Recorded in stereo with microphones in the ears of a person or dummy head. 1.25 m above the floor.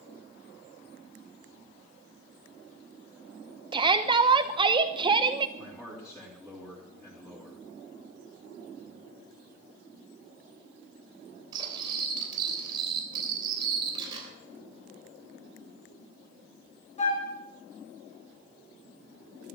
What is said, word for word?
Ten dollars? Are you kidding me? My heart sank lower and lower.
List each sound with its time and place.
3.7 s a shout: 30° right (ahead or behind), 0.9 m
5.6 s a man speaking: 5° right (ahead or behind), 3 m
11.5 s cutlery clinking: 25° right (ahead or behind), 3.5 m
17.0 s a flute: 35° left (ahead or behind), 1.8 m